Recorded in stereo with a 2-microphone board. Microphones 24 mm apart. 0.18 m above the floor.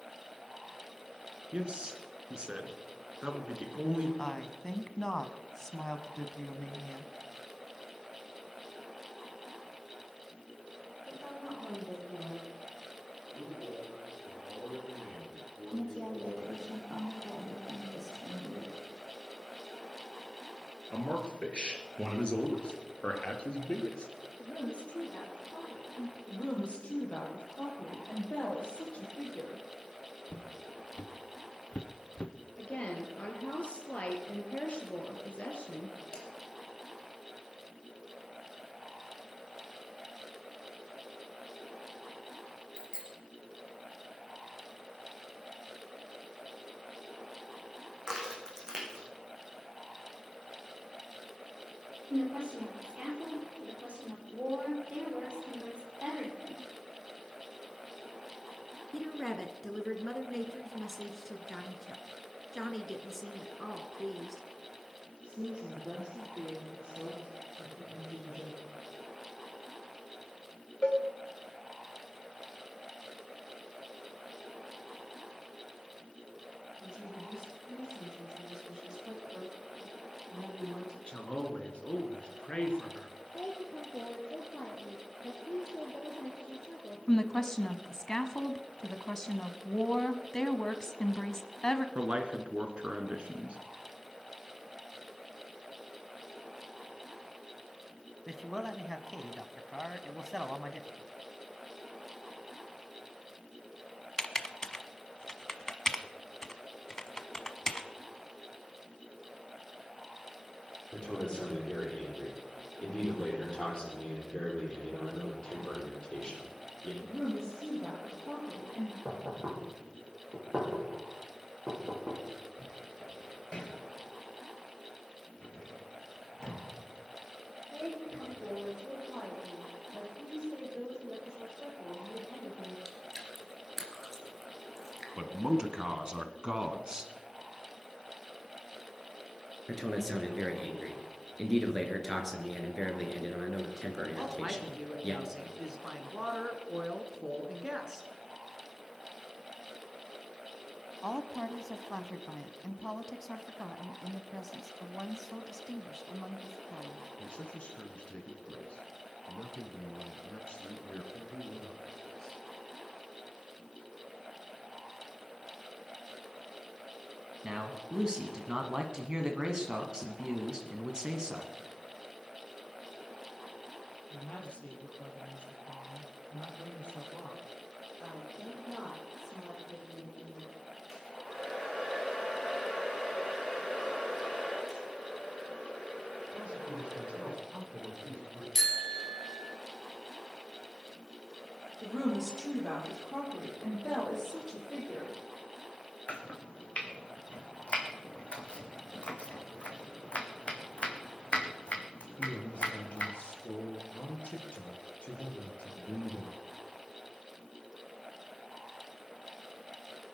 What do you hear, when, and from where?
1.5 s a man speaking: 45° right (ahead or behind), 2.5 m
4.2 s a woman speaking: 20° left (ahead or behind), 1.3 m
11.1 s a woman speaking: centre (ahead or behind), 9.5 m
13.3 s a man speaking: 50° right (ahead or behind), 9.5 m
15.7 s a woman speaking: 10° left (ahead or behind), 8 m
20.9 s a man speaking: 45° left (ahead or behind), 3 m
24.4 s a woman speaking: 65° left (ahead or behind), 5.5 m
26.3 s a woman speaking: 55° left (ahead or behind), 5.5 m
30.3 s footsteps: 55° left (ahead or behind), 2 m; by 32.3 s 50° left (ahead or behind), 1.2 m
32.6 s a woman speaking: 65° left (ahead or behind), 4 m
36.1 s dishes clattering: 40° left (ahead or behind), 4 m
42.8 s a bicycle bell: 35° right (ahead or behind), 2.5 m
48.1 s a crack: 25° right (ahead or behind), 7 m
52.1 s a woman speaking: 60° right (ahead or behind), 5.5 m
58.9 s a woman speaking: centre (ahead or behind), 2 m
65.2 s a woman speaking: 40° right (ahead or behind), 5 m
70.8 s a cowbell: 40° left (ahead or behind), 3 m
76.8 s a woman speaking: 25° right (ahead or behind), 9.5 m
81.1 s a man speaking: 45° left (ahead or behind), 3 m
83.3 s a woman speaking: 45° left (ahead or behind), 3 m
87.1 s a woman speaking: 20° left (ahead or behind), 1.2 m
92.0 s a man speaking: 55° right (ahead or behind), 1.8 m
98.3 s a man speaking: 10° right (ahead or behind), 1.1 m
104.2 s typing on a keyboard: 25° left (ahead or behind), 1.2 m
110.9 s a man speaking: 35° left (ahead or behind), 7 m
117.0 s a woman speaking: 5° left (ahead or behind), 4.5 m
119.0 s knocking: 30° right (ahead or behind), 8 m
122.6 s a cupboard door: 35° left (ahead or behind), 3.5 m
127.7 s a woman speaking: 30° right (ahead or behind), 8 m
132.8 s chewing: 5° left (ahead or behind), 3 m
135.2 s a man speaking: 35° right (ahead or behind), 1.8 m
139.7 s a man speaking: centre (ahead or behind), 3.5 m
144.2 s a woman speaking: 20° right (ahead or behind), 2.5 m
151.0 s a woman speaking: centre (ahead or behind), 1.1 m
157.2 s a man speaking: 45° left (ahead or behind), 2.5 m
161.1 s a man speaking: 20° left (ahead or behind), 3 m
167.4 s a man speaking: 35° right (ahead or behind), 1.8 m
174.1 s a man speaking: 60° left (ahead or behind), 4.5 m
178.0 s a woman speaking: 10° right (ahead or behind), 6.5 m
180.9 s a hair dryer: 5° left (ahead or behind), 9.5 m
186.3 s a man speaking: 55° right (ahead or behind), 6.5 m
188.6 s a bicycle bell: 10° left (ahead or behind), 3 m
191.8 s a woman speaking: 15° left (ahead or behind), 7 m
196.1 s chopping: 70° left (ahead or behind), 2.5 m
202.2 s a man speaking: 70° left (ahead or behind), 4.5 m